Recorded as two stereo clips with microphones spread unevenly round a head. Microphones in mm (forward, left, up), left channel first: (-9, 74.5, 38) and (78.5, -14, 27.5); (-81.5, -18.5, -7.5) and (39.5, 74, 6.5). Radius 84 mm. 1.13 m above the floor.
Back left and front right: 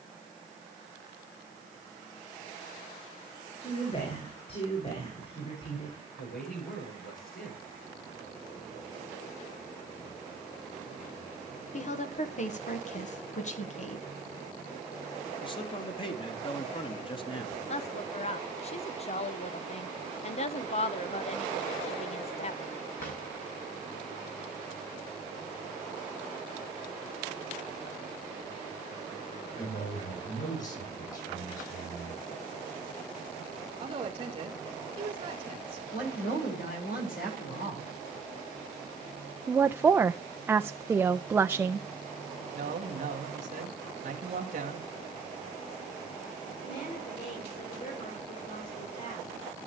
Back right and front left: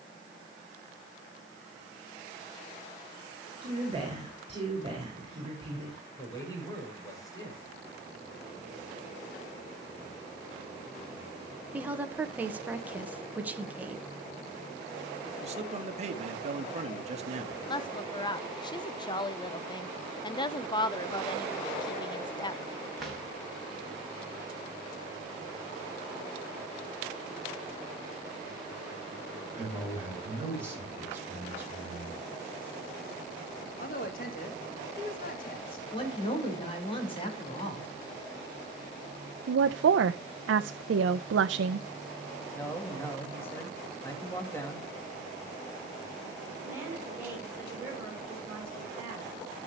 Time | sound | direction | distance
3.6 | a woman speaking | 95° left | 5 m
6.2 | a man speaking | 150° left | 5.5 m
11.7 | a woman speaking | 120° left | 1.1 m
15.4 | a man speaking | 85° left | 1.6 m
17.7 | a woman speaking | 165° left | 0.8 m
23.0 | a drawer | 125° left | 5 m
29.6 | a man speaking | 115° left | 7 m
33.8 | a woman speaking | 100° right | 2.5 m
35.9 | a woman speaking | 160° left | 4 m
39.5 | a woman speaking | 30° left | 0.5 m
42.5 | a man speaking | 65° right | 1.9 m
46.6 | a woman speaking | 110° left | 7.5 m